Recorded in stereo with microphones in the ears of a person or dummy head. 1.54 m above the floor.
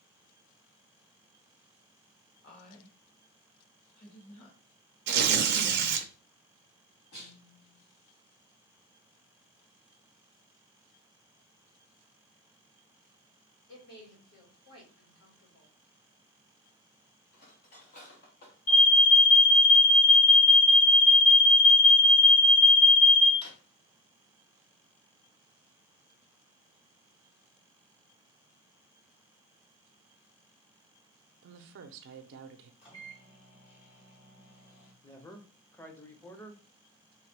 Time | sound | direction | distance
2.4 | a woman speaking | 50° left (ahead or behind) | 1.8 m
5.1 | tearing paper | 55° right (ahead or behind) | 0.5 m
7.1 | a snare drum | 75° left (ahead or behind) | 2.5 m
13.7 | a woman speaking | 85° left | 2.5 m
17.3 | cutlery clinking | 50° left (ahead or behind) | 1.7 m
18.7 | an alarm | 50° left (ahead or behind) | 1.4 m
23.4 | a drawer | 35° left (ahead or behind) | 1.2 m
31.4 | a woman speaking | 60° right (ahead or behind) | 0.6 m
32.8 | a microwave | 35° left (ahead or behind) | 1.6 m
35.0 | a man speaking | 10° left (ahead or behind) | 0.7 m